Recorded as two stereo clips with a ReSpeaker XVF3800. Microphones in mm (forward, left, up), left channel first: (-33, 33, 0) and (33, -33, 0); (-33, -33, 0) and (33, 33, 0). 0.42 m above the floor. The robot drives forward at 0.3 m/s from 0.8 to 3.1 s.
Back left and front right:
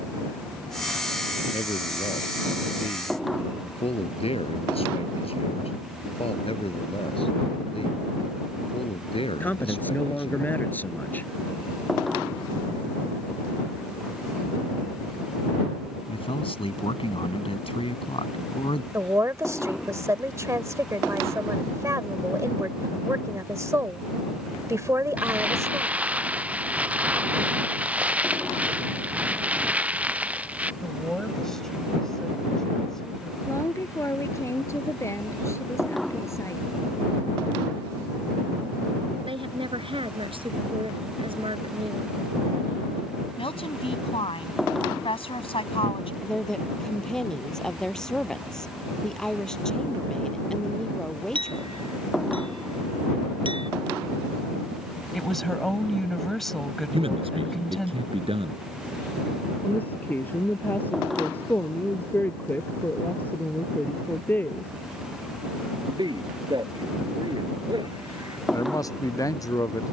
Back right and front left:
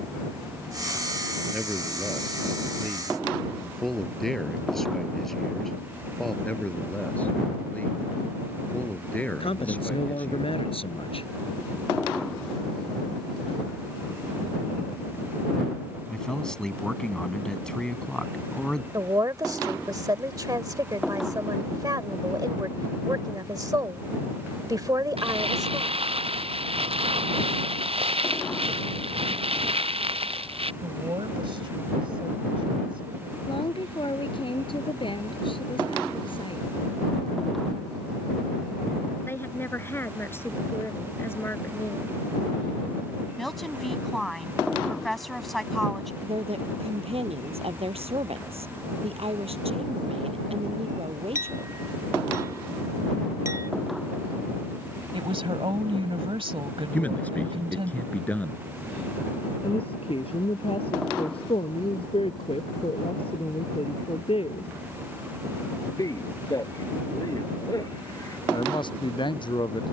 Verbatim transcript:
Nevertheless, being full of dare in this life is yours. Fall nevertheless, being full of dare. Confidence no longer mattered so much. I fell asleep working on it at three o'clock. Or the war of the street was suddenly transfigured by some unfathomable inward working of his soul. Before the eye of a snap. The war of the street was suddenly transfigured. Long before we came to the bend, she was half excited. They have never had much superfluity, as Margaret knew. Milton V. Klein, professor of psychology. They're the companions of their servants, the Irish chambermaid and the Negro waiter. It was her own universal goodwill and contentment. It can't be done. On this occasion, the passage for Stormy was very quick, for it lasted only thirty-four days. Indeed, but there must be danger of it.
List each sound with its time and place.
1.5 s a man speaking: 135° left; by 6.3 s 140° left
6.4 s a man speaking: 150° left
9.4 s a man speaking: 155° right
16.1 s a man speaking: 140° left
18.9 s a woman speaking: 5° left
25.2 s crumpling: 30° left
30.8 s a woman speaking: 50° left
33.5 s a woman speaking: 165° right
39.2 s a woman speaking: 70° right
43.4 s a woman speaking: 135° left
46.2 s a woman speaking: 50° left
51.4 s a clink: 15° right
55.1 s a woman speaking: 45° left
56.9 s a man speaking: 60° right
59.6 s a woman speaking: 155° right
65.7 s a man speaking: 85° right
68.5 s a man speaking: 170° right